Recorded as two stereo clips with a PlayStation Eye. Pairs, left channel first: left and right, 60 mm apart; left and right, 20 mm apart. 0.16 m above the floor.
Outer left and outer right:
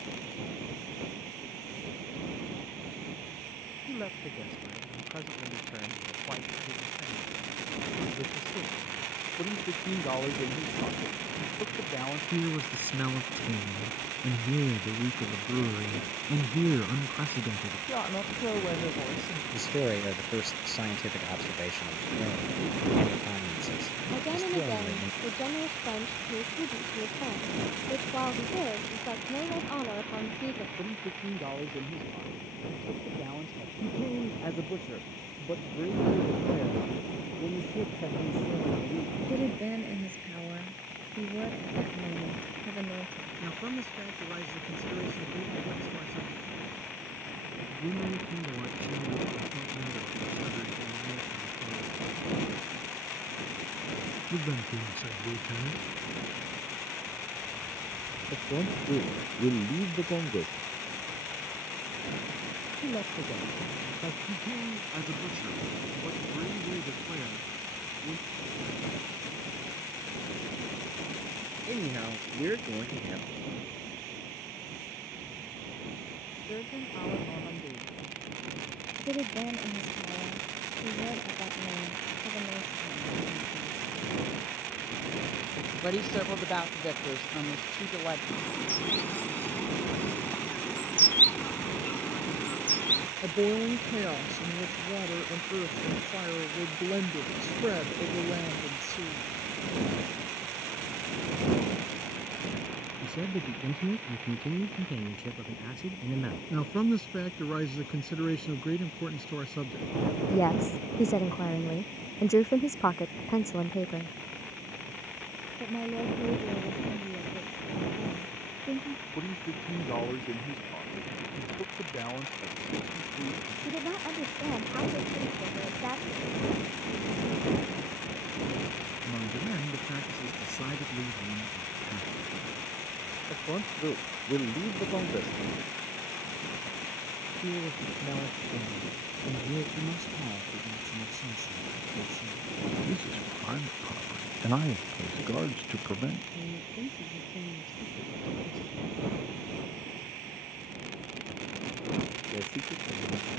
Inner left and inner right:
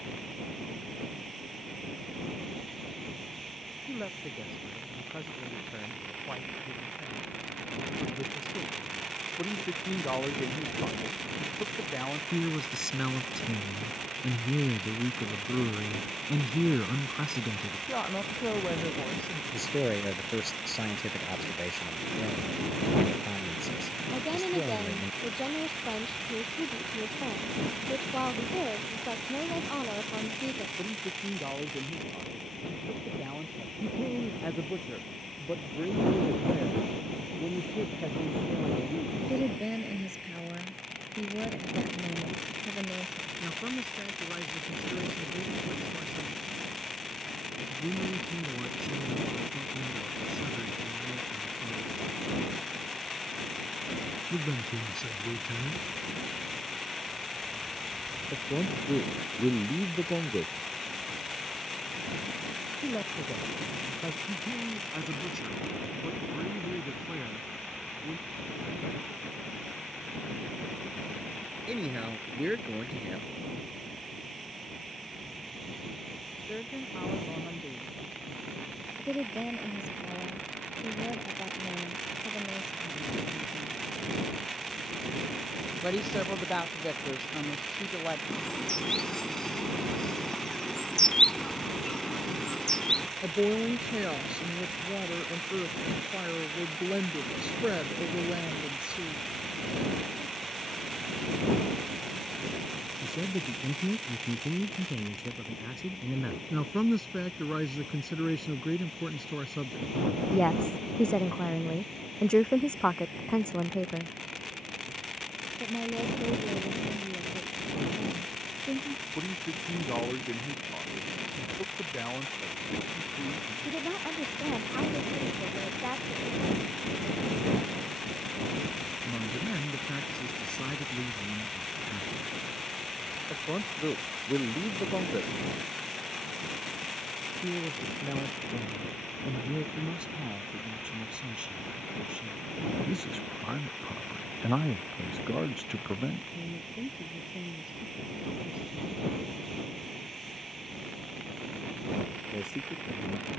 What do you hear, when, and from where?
3.9 s a man speaking: 10° right (ahead or behind)
9.4 s a man speaking: 85° left
12.3 s a man speaking: 30° right (ahead or behind)
17.9 s a woman speaking: 65° left (ahead or behind)
19.5 s a man speaking: centre (ahead or behind)
24.1 s a woman speaking: 25° left (ahead or behind)
30.8 s a man speaking: 75° right (ahead or behind)
33.8 s a man speaking: 50° left (ahead or behind)
39.2 s a woman speaking: 30° right (ahead or behind)
43.4 s a man speaking: 45° right (ahead or behind)
47.7 s a man speaking: 30° right (ahead or behind)
54.3 s a man speaking: 25° left (ahead or behind)
58.3 s a man speaking: 70° left (ahead or behind)
62.8 s a man speaking: 65° left (ahead or behind)
64.3 s a man speaking: 20° right (ahead or behind)
71.7 s a man speaking: 45° right (ahead or behind)
76.3 s a woman speaking: 75° left (ahead or behind)
79.0 s a woman speaking: 45° right (ahead or behind)
85.8 s a woman speaking: 5° left (ahead or behind)
88.3 s a bird: 30° left (ahead or behind)
93.2 s a woman speaking: 50° right (ahead or behind)
103.0 s a man speaking: 15° right (ahead or behind)
106.5 s a man speaking: 10° left (ahead or behind)
110.3 s a woman speaking: 50° left (ahead or behind)
115.6 s a woman speaking: 10° right (ahead or behind)
119.1 s a man speaking: 85° left
123.7 s a woman speaking: 25° right (ahead or behind)
129.0 s a man speaking: 45° left (ahead or behind)
133.3 s a man speaking: 80° left
137.4 s a man speaking: 50° left (ahead or behind)
139.8 s a man speaking: 55° right (ahead or behind)
142.9 s a man speaking: 20° right (ahead or behind)
146.3 s a woman speaking: 65° right (ahead or behind)
152.3 s a man speaking: 30° right (ahead or behind)